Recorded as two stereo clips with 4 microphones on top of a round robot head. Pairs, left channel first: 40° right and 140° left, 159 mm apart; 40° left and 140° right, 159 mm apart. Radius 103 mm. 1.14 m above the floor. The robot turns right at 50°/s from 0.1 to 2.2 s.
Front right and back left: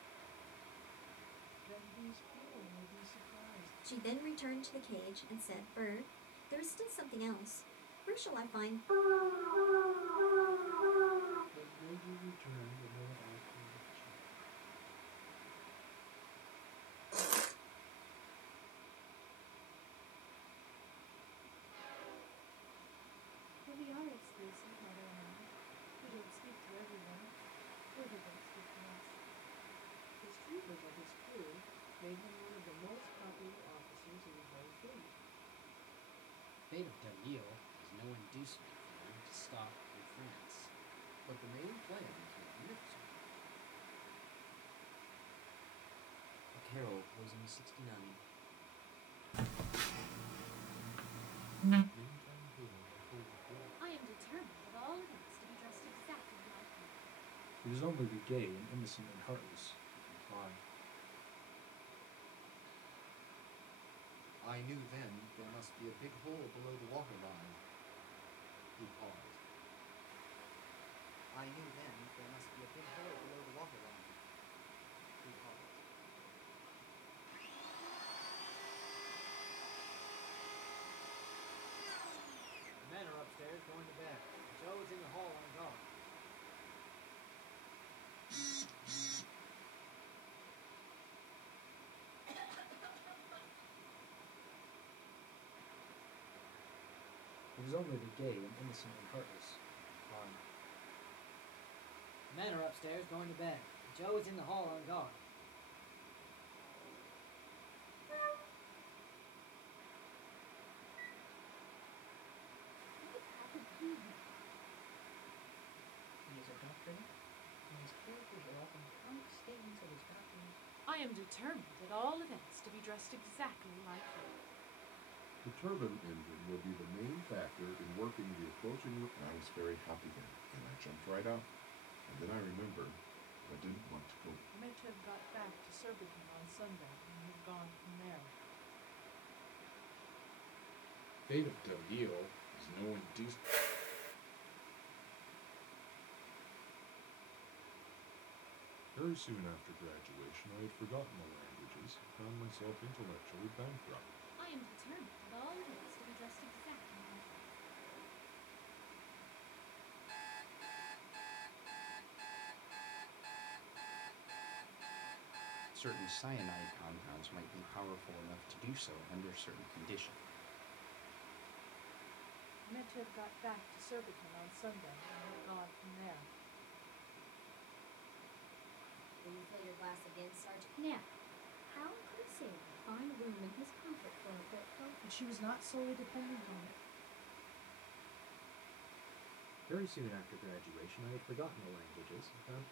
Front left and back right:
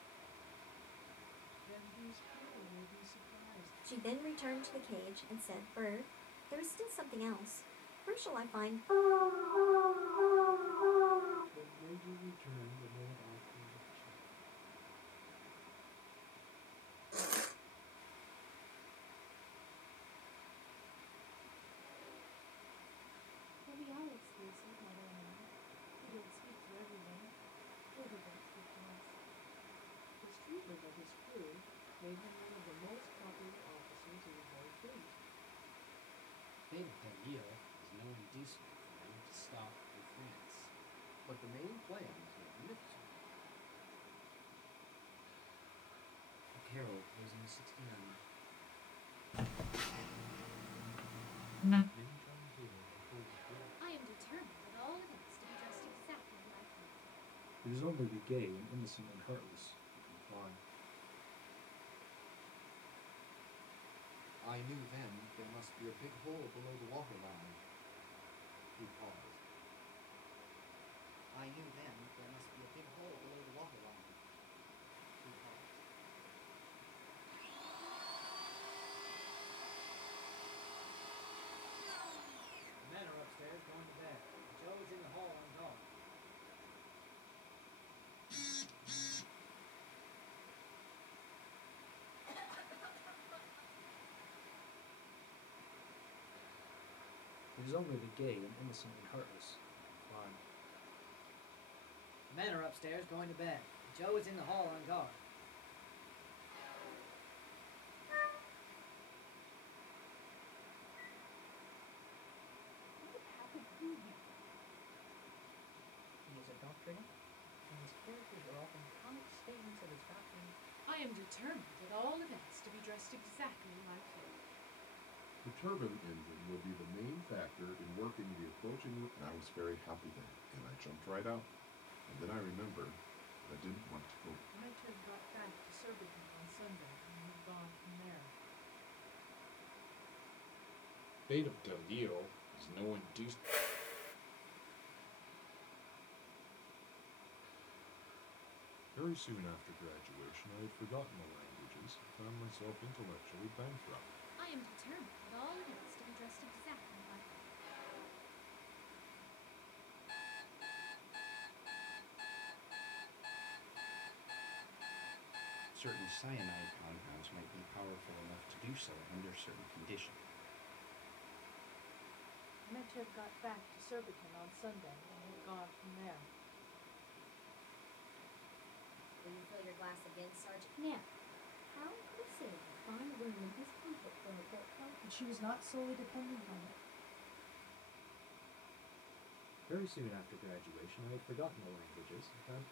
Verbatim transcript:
She then returned to the cage and said, "Bird, there is still something else. Where shall I find..." But when you return, the Lord I can reach you. Well, we are exclusive, Mother and I. We don't speak to everyone. River don't speak to us. It's true that his crew made him one of the most popular officers in the whole fleet. Fate of Delille was no inducement for him to stop in France, but the main plan was Lipton. Harold was in sixty-nine. I am determined at all events to be just exactly like you. It was only be gay and innocent and heartless. Fine. I knew then there must be a big hole below the waterline. He paused. I knew then there must be a big hole below the waterline. He paused. The men are upstairs going to bed. Joe's in the hall on guard. It was only the gay and innocent and heartless. Fine. The men are upstairs going to bed. Joe is in the hall on guard. What happened to him? He is a doctor, and his characters are often comic statements of his background. I am determined at all events to be dressed exactly like you. The turbine engine will be the main factor in working the approaching route. I was very happy then, and I jumped right out. And then I remembered I didn't want to go. I meant to have got back to Surbiton on Sunday and have gone from there. Fate of Delille is no inducement. Very soon after graduation, I had forgotten the languages and found myself intellectually bankrupt. I am determined at all events to be dressed exactly like that. Certain cyanide compounds might be powerful enough to do so under certain conditions. I meant to have got back to Surbiton on Sunday and have gone from there. Will you fill your glass again, Sergeant? Now, how could he save a fine room in his comfort for a bit? But she was not solely dependent on it. Very soon after graduation, I had forgotten the languages and found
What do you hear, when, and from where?
1.7 s a woman speaking: 20° left, 1.2 m; by 3.7 s 45° left, 1.2 m
3.8 s a woman speaking: 60° right, 0.8 m
8.9 s an alarm: 115° left, 1.3 m
11.5 s a man speaking: 165° left, 1.5 m
17.1 s crushing: 175° right, 0.9 m
23.7 s a woman speaking: 175° left, 0.9 m
30.2 s a woman speaking: 85° left, 1.2 m
36.7 s a man speaking: 175° left, 0.7 m
41.3 s a man speaking: 120° left, 0.8 m
46.5 s a man speaking: 160° right, 0.7 m
49.3 s a phone buzzing: 125° left, 0.5 m
51.9 s a man speaking: 90° left, 1.2 m
53.8 s a woman speaking: 60° left, 1.0 m
57.6 s a man speaking: 175° right, 1.1 m
64.4 s a man speaking: 165° left, 1.5 m
71.3 s a man speaking: 110° right, 1.0 m
77.3 s a blender: 85° right, 0.7 m
82.8 s a man speaking: 120° right, 0.8 m
88.3 s a phone buzzing: 90° left, 0.8 m
92.3 s a cough: 115° left, 1.6 m
97.6 s a man speaking: 30° left, 0.7 m
102.3 s a man speaking: 15° left, 1.1 m
108.1 s a flute: 40° left, 0.7 m
111.0 s a microwave: straight behind, 1.1 m
113.0 s a woman speaking: 95° left, 0.6 m
116.3 s a man speaking: 65° right, 0.9 m
120.9 s a woman speaking: 140° right, 0.8 m
125.4 s a man speaking: 65° left, 1.1 m
129.2 s a man speaking: 120° left, 1.2 m
134.5 s a woman speaking: 175° right, 0.7 m
141.3 s a man speaking: 15° right, 0.8 m
143.4 s a whoosh: 120° left, 1.1 m
149.0 s a man speaking: 90° left, 0.6 m
154.4 s a woman speaking: 15° left, 0.7 m
160.1 s an alarm clock: 100° left, 1.7 m
165.8 s a man speaking: 160° right, 0.8 m
172.7 s a woman speaking: 120° left, 1.4 m
179.2 s a woman speaking: 105° left, 1.5 m
180.8 s a woman speaking: 160° left, 1.0 m
185.0 s a woman speaking: 155° left, 1.6 m
189.7 s a man speaking: 100° left, 0.8 m